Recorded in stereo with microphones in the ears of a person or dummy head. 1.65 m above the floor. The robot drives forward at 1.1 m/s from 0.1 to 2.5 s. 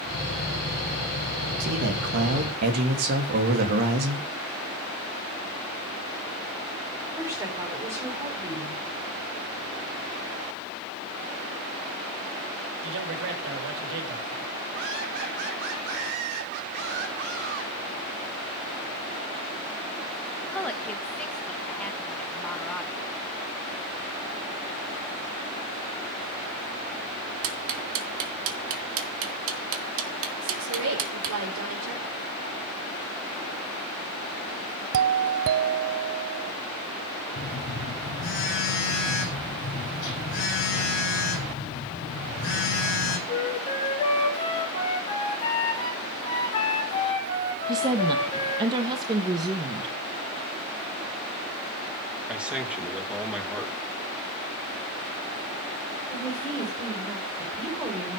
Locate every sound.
1.6 s a man speaking: 65° right (ahead or behind), 2.5 m; by 4.2 s 50° right (ahead or behind), 3.5 m
7.2 s a woman speaking: 20° right (ahead or behind), 5 m
12.8 s a man speaking: 80° right, 5.5 m
14.8 s laughter: 55° right (ahead or behind), 4 m
20.5 s a woman speaking: 5° left (ahead or behind), 1.9 m
27.4 s ticking: 80° right, 3 m
30.4 s a woman speaking: 85° right, 5.5 m
34.9 s a doorbell: 75° right (ahead or behind), 0.7 m
37.4 s a phone buzzing: 55° left (ahead or behind), 8.5 m
43.3 s a flute: 30° left (ahead or behind), 5.5 m
47.7 s a woman speaking: 25° right (ahead or behind), 1.4 m
52.3 s a man speaking: 10° right (ahead or behind), 2.5 m
56.1 s a woman speaking: centre (ahead or behind), 5 m